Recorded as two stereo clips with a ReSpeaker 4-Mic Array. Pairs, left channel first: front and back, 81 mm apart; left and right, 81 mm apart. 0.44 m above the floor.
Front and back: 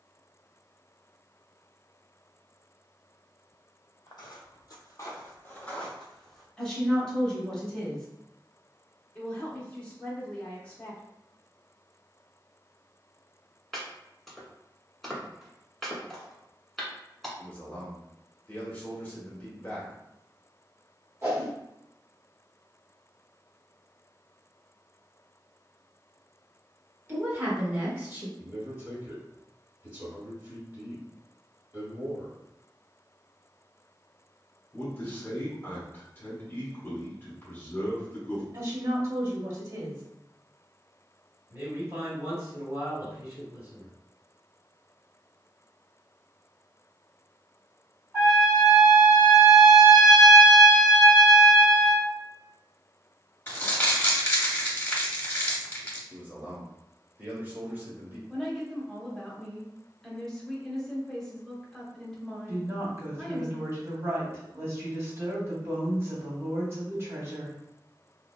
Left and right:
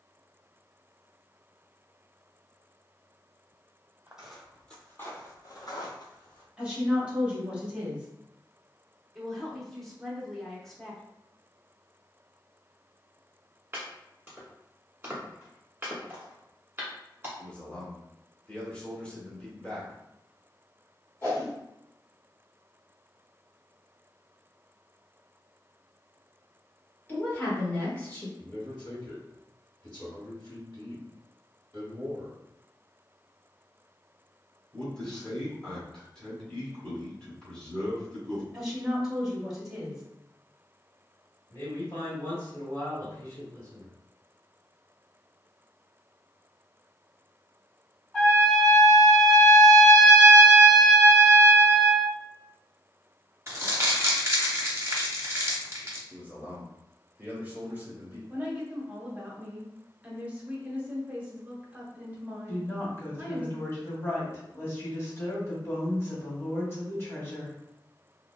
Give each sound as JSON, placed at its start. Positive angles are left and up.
{"t": 4.1, "sound": "footsteps", "azimuth_deg": -15, "distance_m": 0.8}
{"t": 6.6, "sound": "a woman speaking", "azimuth_deg": -55, "distance_m": 1.0}
{"t": 9.2, "sound": "a woman speaking", "azimuth_deg": 15, "distance_m": 0.7}
{"t": 13.7, "sound": "chopping", "azimuth_deg": -80, "distance_m": 1.2}
{"t": 17.4, "sound": "a man speaking", "azimuth_deg": 30, "distance_m": 1.0}
{"t": 21.2, "sound": "a whoosh", "azimuth_deg": 130, "distance_m": 1.2}
{"t": 27.1, "sound": "a woman speaking", "azimuth_deg": 140, "distance_m": 1.1}
{"t": 28.4, "sound": "a man speaking", "azimuth_deg": 135, "distance_m": 1.3}
{"t": 34.7, "sound": "a man speaking", "azimuth_deg": 15, "distance_m": 1.3}
{"t": 38.5, "sound": "a woman speaking", "azimuth_deg": -170, "distance_m": 1.1}
{"t": 41.5, "sound": "a man speaking", "azimuth_deg": 120, "distance_m": 1.8}
{"t": 48.1, "sound": "a trumpet", "azimuth_deg": 150, "distance_m": 1.2}
{"t": 53.5, "sound": "crumpling", "azimuth_deg": -50, "distance_m": 0.7}
{"t": 56.1, "sound": "a man speaking", "azimuth_deg": -135, "distance_m": 1.3}
{"t": 58.3, "sound": "a woman speaking", "azimuth_deg": -75, "distance_m": 0.8}
{"t": 62.5, "sound": "a woman speaking", "azimuth_deg": 135, "distance_m": 1.4}